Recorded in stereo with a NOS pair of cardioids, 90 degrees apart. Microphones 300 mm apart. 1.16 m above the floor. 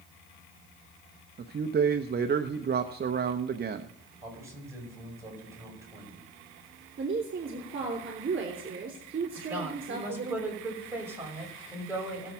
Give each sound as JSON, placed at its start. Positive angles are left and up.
{"t": 1.4, "sound": "a man speaking", "azimuth_deg": -35, "distance_m": 0.8}
{"t": 4.2, "sound": "a man speaking", "azimuth_deg": -10, "distance_m": 7.0}
{"t": 7.0, "sound": "a woman speaking", "azimuth_deg": -35, "distance_m": 3.5}
{"t": 9.3, "sound": "a woman speaking", "azimuth_deg": -5, "distance_m": 5.0}